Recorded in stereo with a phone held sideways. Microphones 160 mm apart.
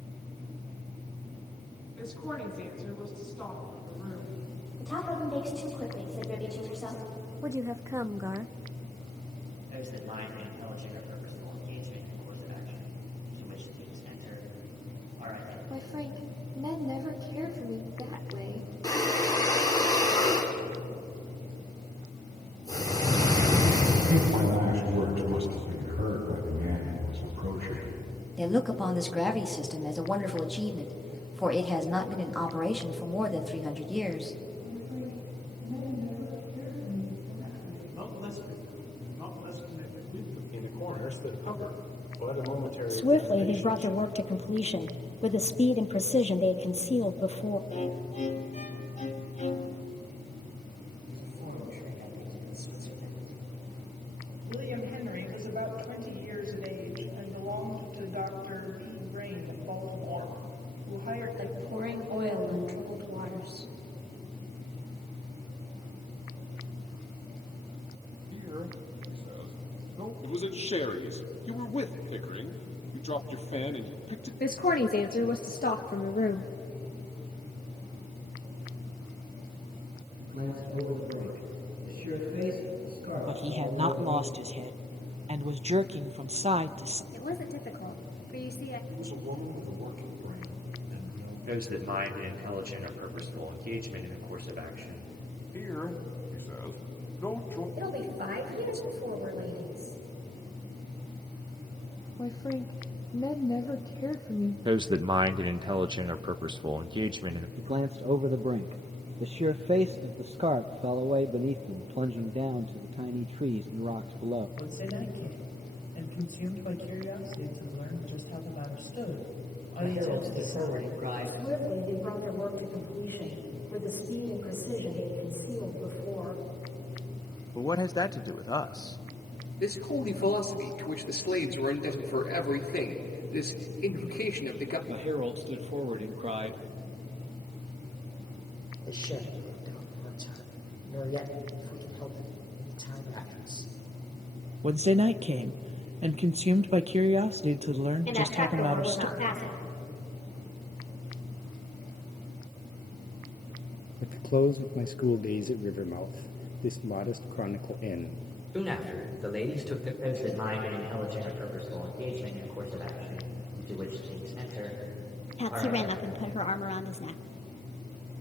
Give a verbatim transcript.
Miss Corning's answer was to stomp out the room. The top of them bakes too quickly, said Ruby to herself. Would you have come, Garth? I was admiring the intelligent or purposeful engagement in course of action. He wished to just enter. All right. Why, Frank, men never cared for me that way. My last words must have been heard by the man who was approaching. They look upon this gravity system as a wonderful achievement, for it has not been in operation for more than three hundred years. Not less, not less connected in the corners that cover, but a momentary... Swiftly, they brought their work to completion, with the speed and precision they had concealed before. William Henry was about twenty years of age and belonged to Doctor P. Brain of Baltimore, who hired by pouring oil in troubled waters. Here, he says. No, it was at Sherry's. You were with Pickering. You dropped your fan and you picked it. Miss Corning's answer was to stalk from the room. But he had not lost his head, and was jerking from side to side. It wasn't difficult, for you see, I... It was a woman with a working brain. Knows that mind and intelligent or purposeful engagement in the course of action. Here, he says, no trouble. It'll be five years before we're ladies. My Frank, Ned never cared for me. Knows that mind and intelligent or purposeful engagement in the... He glanced over the brink. The sheer face of the scarp fell away beneath him, plunging down to the tiny trees and rocks below. I would say that again, and consumed by curiosity to learn just how the matter stood. I tilted the forward and cried. Swiftly, they brought their work to completion, with the speed and precision they had concealed before. But what has that to do with us? This holy philosophy to which the slaves were indebted for everything, this invocation of the God. The herald stood forward and cried, the shadow of God haunts her, nor yet if we can help it, time happens. Wednesday night came, and consumed by curiosity to learn and just how the matter stood. At the close of my school days at Rivermouth, this modest chronicle ends. Soon after, the ladies took the place in mind and intelligent and purposeful engagement in a course of action, into which things enter. Patsy ran up and put her arm around his neck.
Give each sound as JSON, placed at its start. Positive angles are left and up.
{"t": 2.0, "sound": "a woman speaking", "side_deg": 5, "distance_m": 9.5}
{"t": 4.8, "sound": "a woman speaking", "side_deg": 5, "distance_m": 4.5}
{"t": 7.4, "sound": "a woman speaking", "side_deg": -20, "distance_m": 0.8}
{"t": 9.7, "sound": "a man speaking", "side_deg": -50, "distance_m": 7.0}
{"t": 15.7, "sound": "a woman speaking", "side_deg": -20, "distance_m": 3.5}
{"t": 18.8, "sound": "breathing", "side_deg": 25, "distance_m": 4.0}
{"t": 23.9, "sound": "a man speaking", "side_deg": -85, "distance_m": 5.5}
{"t": 28.4, "sound": "a woman speaking", "side_deg": 0, "distance_m": 2.0}
{"t": 34.6, "sound": "a woman speaking", "side_deg": -30, "distance_m": 9.0}
{"t": 37.9, "sound": "a man speaking", "side_deg": -20, "distance_m": 8.5}
{"t": 40.5, "sound": "a man speaking", "side_deg": 45, "distance_m": 4.5}
{"t": 42.9, "sound": "a woman speaking", "side_deg": 40, "distance_m": 1.5}
{"t": 47.7, "sound": "a violin", "side_deg": 50, "distance_m": 1.5}
{"t": 51.1, "sound": "a woman speaking", "side_deg": -80, "distance_m": 9.0}
{"t": 54.5, "sound": "a woman speaking", "side_deg": -60, "distance_m": 5.5}
{"t": 61.4, "sound": "a woman speaking", "side_deg": -85, "distance_m": 4.5}
{"t": 68.3, "sound": "a man speaking", "side_deg": -35, "distance_m": 2.0}
{"t": 70.2, "sound": "a man speaking", "side_deg": 40, "distance_m": 1.8}
{"t": 74.4, "sound": "a woman speaking", "side_deg": 65, "distance_m": 1.1}
{"t": 80.2, "sound": "a man speaking", "side_deg": -70, "distance_m": 9.5}
{"t": 83.3, "sound": "a woman speaking", "side_deg": -40, "distance_m": 0.8}
{"t": 87.1, "sound": "a woman speaking", "side_deg": 75, "distance_m": 2.5}
{"t": 88.9, "sound": "a man speaking", "side_deg": -70, "distance_m": 4.0}
{"t": 91.5, "sound": "a man speaking", "side_deg": -70, "distance_m": 2.5}
{"t": 95.5, "sound": "a man speaking", "side_deg": 15, "distance_m": 2.5}
{"t": 97.8, "sound": "a woman speaking", "side_deg": -75, "distance_m": 5.0}
{"t": 102.2, "sound": "a woman speaking", "side_deg": 20, "distance_m": 0.9}
{"t": 104.7, "sound": "a man speaking", "side_deg": -30, "distance_m": 0.6}
{"t": 107.6, "sound": "a man speaking", "side_deg": -40, "distance_m": 0.6}
{"t": 114.6, "sound": "a woman speaking", "side_deg": 50, "distance_m": 4.5}
{"t": 119.8, "sound": "a man speaking", "side_deg": -60, "distance_m": 4.0}
{"t": 121.2, "sound": "a woman speaking", "side_deg": 15, "distance_m": 9.0}
{"t": 127.5, "sound": "a man speaking", "side_deg": 25, "distance_m": 0.7}
{"t": 129.6, "sound": "a man speaking", "side_deg": 75, "distance_m": 3.0}
{"t": 134.9, "sound": "a man speaking", "side_deg": -45, "distance_m": 1.6}
{"t": 138.9, "sound": "a man speaking", "side_deg": 25, "distance_m": 3.5}
{"t": 144.6, "sound": "a woman speaking", "side_deg": -40, "distance_m": 0.8}
{"t": 148.1, "sound": "a woman speaking", "side_deg": 50, "distance_m": 3.5}
{"t": 154.0, "sound": "a man speaking", "side_deg": 60, "distance_m": 0.6}
{"t": 158.5, "sound": "a man speaking", "side_deg": -5, "distance_m": 3.5}
{"t": 160.0, "sound": "a man speaking", "side_deg": -15, "distance_m": 4.5}
{"t": 165.4, "sound": "a woman speaking", "side_deg": 40, "distance_m": 1.2}